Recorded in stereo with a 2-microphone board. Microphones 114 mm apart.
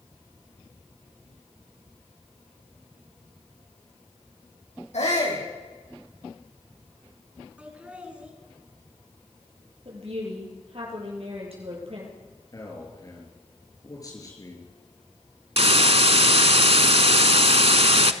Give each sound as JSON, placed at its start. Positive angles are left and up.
{"t": 4.9, "sound": "a shout", "side_deg": 80, "distance_m": 9.5}
{"t": 7.6, "sound": "laughter", "side_deg": -10, "distance_m": 3.5}
{"t": 9.8, "sound": "a woman speaking", "side_deg": -60, "distance_m": 7.0}
{"t": 12.5, "sound": "a man speaking", "side_deg": 30, "distance_m": 5.0}
{"t": 15.6, "sound": "a hiss", "side_deg": -65, "distance_m": 0.7}